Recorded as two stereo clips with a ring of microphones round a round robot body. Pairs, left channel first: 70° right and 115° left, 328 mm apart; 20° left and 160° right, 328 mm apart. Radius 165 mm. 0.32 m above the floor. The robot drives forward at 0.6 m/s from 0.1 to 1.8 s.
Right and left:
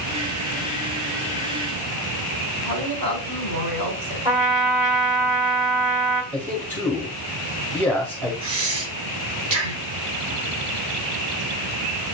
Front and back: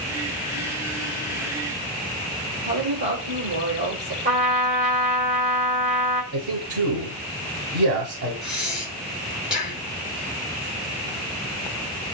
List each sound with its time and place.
2.6 s a woman speaking: 135° left, 3 m
4.2 s a trumpet: 170° left, 1.5 m
6.3 s a man speaking: 150° right, 1.1 m
8.4 s breathing: 115° left, 1.4 m